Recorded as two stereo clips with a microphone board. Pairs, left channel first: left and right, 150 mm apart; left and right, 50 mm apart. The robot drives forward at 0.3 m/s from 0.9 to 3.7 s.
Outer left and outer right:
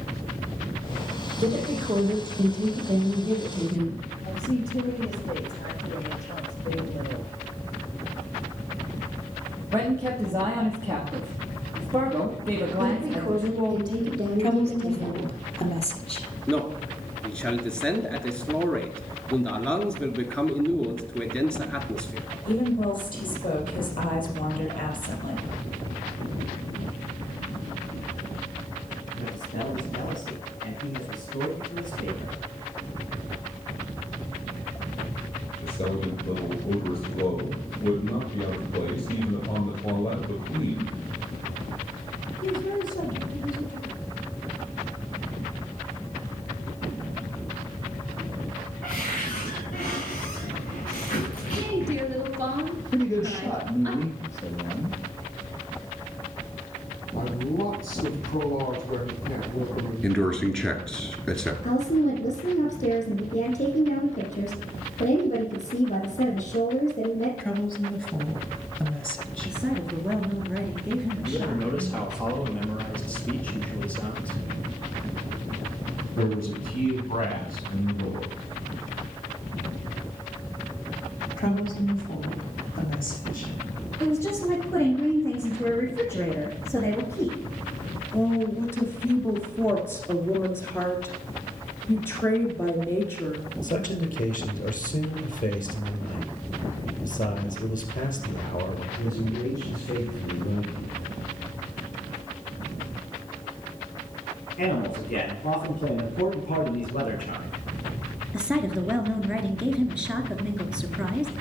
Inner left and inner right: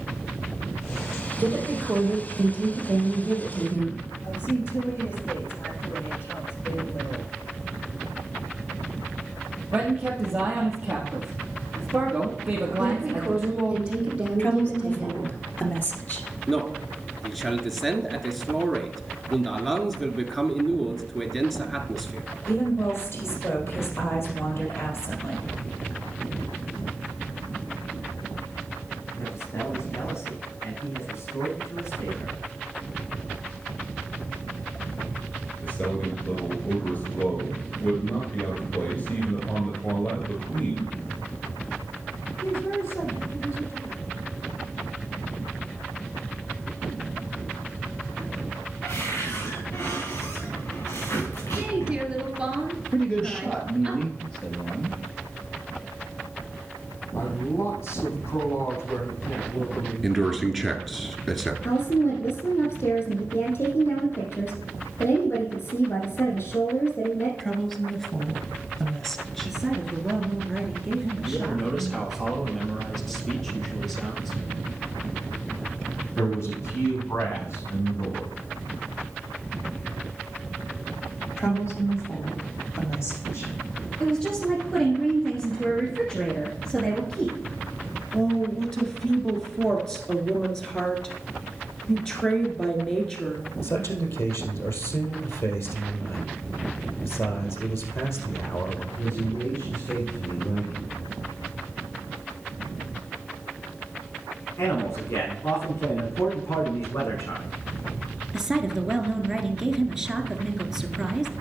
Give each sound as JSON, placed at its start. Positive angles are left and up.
{"t": 1.4, "sound": "a woman speaking", "side_deg": -40, "distance_m": 3.5}
{"t": 4.2, "sound": "a woman speaking", "side_deg": 55, "distance_m": 3.5}
{"t": 9.7, "sound": "a man speaking", "side_deg": -20, "distance_m": 2.5}
{"t": 12.8, "sound": "a woman speaking", "side_deg": -25, "distance_m": 3.5}
{"t": 14.4, "sound": "a woman speaking", "side_deg": 40, "distance_m": 2.0}
{"t": 16.5, "sound": "a man speaking", "side_deg": 5, "distance_m": 1.2}
{"t": 22.4, "sound": "a woman speaking", "side_deg": 65, "distance_m": 3.5}
{"t": 29.1, "sound": "a man speaking", "side_deg": 65, "distance_m": 5.5}
{"t": 35.6, "sound": "a man speaking", "side_deg": 40, "distance_m": 2.0}
{"t": 42.4, "sound": "a man speaking", "side_deg": 65, "distance_m": 3.0}
{"t": 48.8, "sound": "a cupboard door", "side_deg": 75, "distance_m": 5.5}
{"t": 51.5, "sound": "a woman speaking", "side_deg": -20, "distance_m": 1.9}
{"t": 52.9, "sound": "a man speaking", "side_deg": 20, "distance_m": 1.8}
{"t": 57.1, "sound": "a man speaking", "side_deg": 70, "distance_m": 4.5}
{"t": 60.0, "sound": "a man speaking", "side_deg": 5, "distance_m": 1.3}
{"t": 61.6, "sound": "a woman speaking", "side_deg": 60, "distance_m": 3.5}
{"t": 67.4, "sound": "a woman speaking", "side_deg": 10, "distance_m": 1.2}
{"t": 69.5, "sound": "a woman speaking", "side_deg": -5, "distance_m": 1.4}
{"t": 71.2, "sound": "a man speaking", "side_deg": 10, "distance_m": 2.5}
{"t": 76.2, "sound": "a man speaking", "side_deg": 70, "distance_m": 4.0}
{"t": 81.4, "sound": "a woman speaking", "side_deg": 70, "distance_m": 4.5}
{"t": 84.0, "sound": "a woman speaking", "side_deg": 15, "distance_m": 2.0}
{"t": 88.1, "sound": "a woman speaking", "side_deg": 15, "distance_m": 1.6}
{"t": 93.6, "sound": "a man speaking", "side_deg": 60, "distance_m": 2.5}
{"t": 99.0, "sound": "a man speaking", "side_deg": 65, "distance_m": 4.5}
{"t": 104.6, "sound": "a man speaking", "side_deg": 70, "distance_m": 6.0}
{"t": 108.3, "sound": "a woman speaking", "side_deg": -5, "distance_m": 1.3}